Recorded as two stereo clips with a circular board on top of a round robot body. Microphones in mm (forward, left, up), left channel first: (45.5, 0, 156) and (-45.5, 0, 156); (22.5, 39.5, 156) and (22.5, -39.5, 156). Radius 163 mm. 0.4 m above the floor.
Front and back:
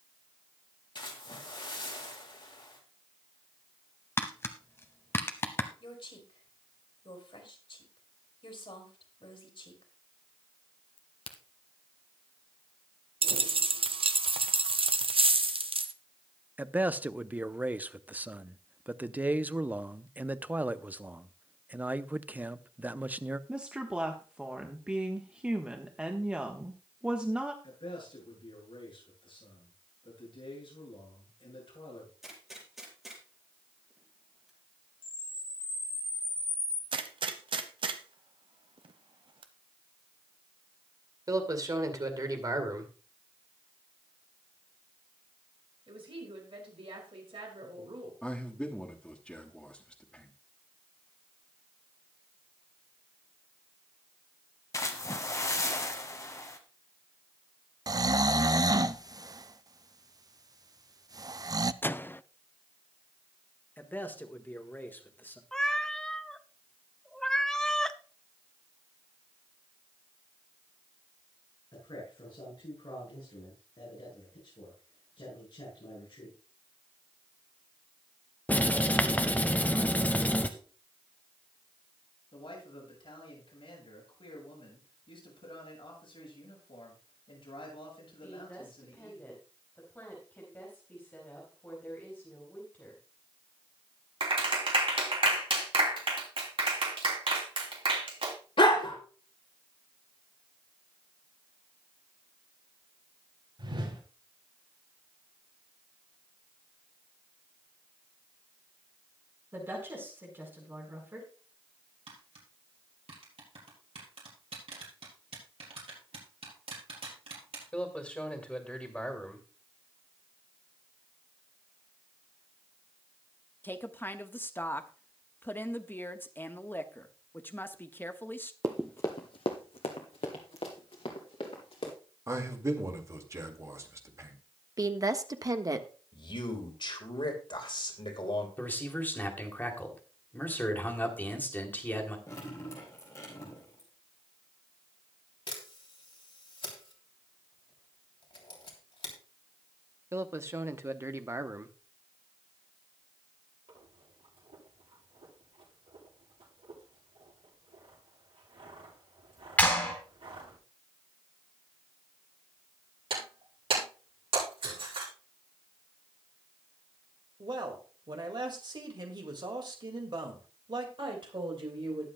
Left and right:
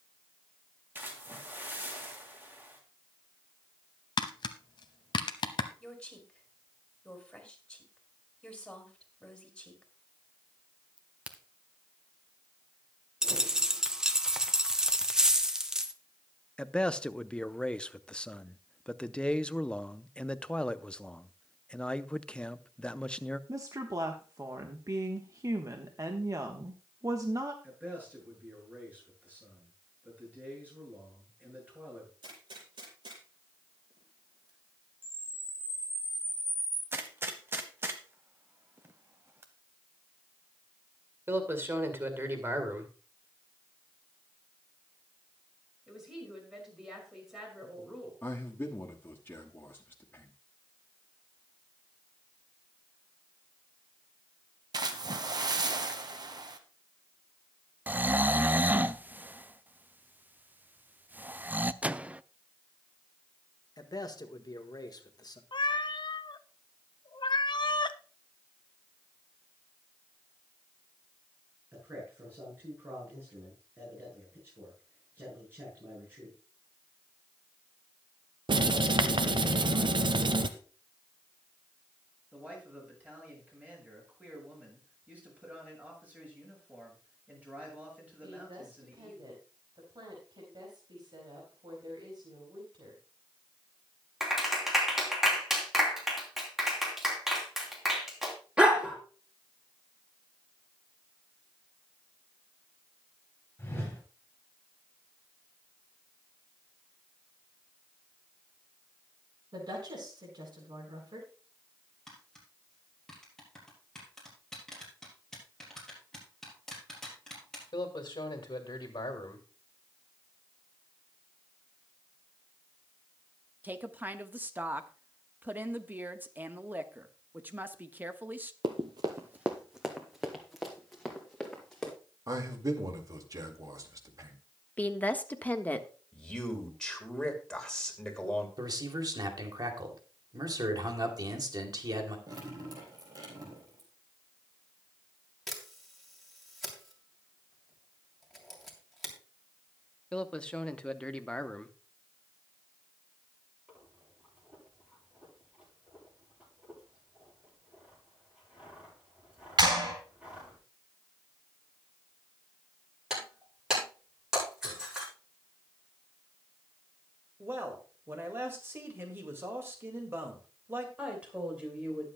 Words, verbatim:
Your cheek, your fresh cheek, your soft, rosy cheek. At best, it would be a race with the sun, but the days were long, and the twilight was long, and I would camp that much nearer. Mister Blackthorne, being human and young, was not... At best, it would be a race with the sun, but the days were long, and the twilight... Philip was shown into a dirty barroom. It was he who invented the athlete's admirable rule. I have been one of those jaguars, Mister Payne. At best, it would be a race with the sun. A prick from some two-pronged instrument, evidently a pitchfork, gently checked my retreat. The wife of a battalion commander, a queer woman, used to put on an officer's uniform and drive off into the, the mountains in the evening. The planet can best be set up where there is no winter. The Duchess, suggested Lord Rufford. Philip was shown into a dirty barroom. Take a pint of the stock, put in the beards and the liquor, which must be carefully... St- I have been one of those jaguars, Mister Payne. Being thus dependent... You tricked us, Nicolon. The receiver snapped and crackled. Mercer had hung up the instant he had my... Philip was shown into a dirty barroom. Well, when I last seen him, he was all skin and bone. Like I told you you would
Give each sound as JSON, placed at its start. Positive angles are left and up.
{"t": 0.9, "sound": "a splash", "azimuth_deg": -25, "distance_m": 3.0}
{"t": 4.2, "sound": "tapping", "azimuth_deg": 65, "distance_m": 0.6}
{"t": 5.8, "sound": "a woman speaking", "azimuth_deg": 10, "distance_m": 4.0}
{"t": 11.0, "sound": "a crack", "azimuth_deg": -15, "distance_m": 1.0}
{"t": 13.2, "sound": "a dropped coin", "azimuth_deg": -170, "distance_m": 0.7}
{"t": 16.6, "sound": "a man speaking", "azimuth_deg": 145, "distance_m": 0.7}
{"t": 23.5, "sound": "a woman speaking", "azimuth_deg": -105, "distance_m": 1.2}
{"t": 27.6, "sound": "a man speaking", "azimuth_deg": -20, "distance_m": 9.5}
{"t": 32.2, "sound": "a gunshot", "azimuth_deg": -90, "distance_m": 4.5}
{"t": 35.0, "sound": "a camera shutter", "azimuth_deg": -25, "distance_m": 6.0}
{"t": 36.9, "sound": "a gunshot", "azimuth_deg": -155, "distance_m": 0.9}
{"t": 41.3, "sound": "a man speaking", "azimuth_deg": -145, "distance_m": 2.5}
{"t": 45.9, "sound": "a woman speaking", "azimuth_deg": -175, "distance_m": 5.5}
{"t": 48.2, "sound": "a man speaking", "azimuth_deg": 65, "distance_m": 1.4}
{"t": 54.7, "sound": "a splash", "azimuth_deg": -55, "distance_m": 1.1}
{"t": 57.9, "sound": "snoring", "azimuth_deg": -150, "distance_m": 0.6}
{"t": 61.8, "sound": "a microwave", "azimuth_deg": -35, "distance_m": 0.6}
{"t": 63.8, "sound": "a man speaking", "azimuth_deg": 65, "distance_m": 1.5}
{"t": 65.5, "sound": "a cat meowing", "azimuth_deg": 85, "distance_m": 0.7}
{"t": 71.7, "sound": "a man speaking", "azimuth_deg": -30, "distance_m": 8.0}
{"t": 78.5, "sound": "writing", "azimuth_deg": -75, "distance_m": 0.5}
{"t": 82.3, "sound": "a man speaking", "azimuth_deg": -20, "distance_m": 8.0}
{"t": 88.2, "sound": "a woman speaking", "azimuth_deg": -70, "distance_m": 4.5}
{"t": 94.2, "sound": "a clap", "azimuth_deg": -175, "distance_m": 3.0}
{"t": 98.6, "sound": "a dog barking", "azimuth_deg": -15, "distance_m": 4.0}
{"t": 103.6, "sound": "a whoosh", "azimuth_deg": 155, "distance_m": 8.0}
{"t": 109.5, "sound": "a woman speaking", "azimuth_deg": -115, "distance_m": 4.5}
{"t": 112.1, "sound": "tapping", "azimuth_deg": 175, "distance_m": 4.0}
{"t": 117.7, "sound": "a man speaking", "azimuth_deg": 80, "distance_m": 2.0}
{"t": 123.6, "sound": "a woman speaking", "azimuth_deg": -45, "distance_m": 1.2}
{"t": 128.6, "sound": "running footsteps", "azimuth_deg": -125, "distance_m": 0.6}
{"t": 132.3, "sound": "a man speaking", "azimuth_deg": -125, "distance_m": 2.0}
{"t": 134.8, "sound": "a woman speaking", "azimuth_deg": 150, "distance_m": 1.3}
{"t": 136.1, "sound": "a man speaking", "azimuth_deg": 10, "distance_m": 3.0}
{"t": 138.6, "sound": "a man speaking", "azimuth_deg": -65, "distance_m": 2.5}
{"t": 142.3, "sound": "dripping", "azimuth_deg": -55, "distance_m": 4.5}
{"t": 145.5, "sound": "a camera shutter", "azimuth_deg": 5, "distance_m": 3.0}
{"t": 150.1, "sound": "a man speaking", "azimuth_deg": 155, "distance_m": 0.9}
{"t": 153.7, "sound": "breathing", "azimuth_deg": -165, "distance_m": 9.0}
{"t": 159.6, "sound": "a clap", "azimuth_deg": -70, "distance_m": 4.0}
{"t": 163.1, "sound": "breaking glass", "azimuth_deg": -170, "distance_m": 9.0}
{"t": 167.4, "sound": "a man speaking", "azimuth_deg": -150, "distance_m": 2.0}
{"t": 171.0, "sound": "a woman speaking", "azimuth_deg": -165, "distance_m": 3.5}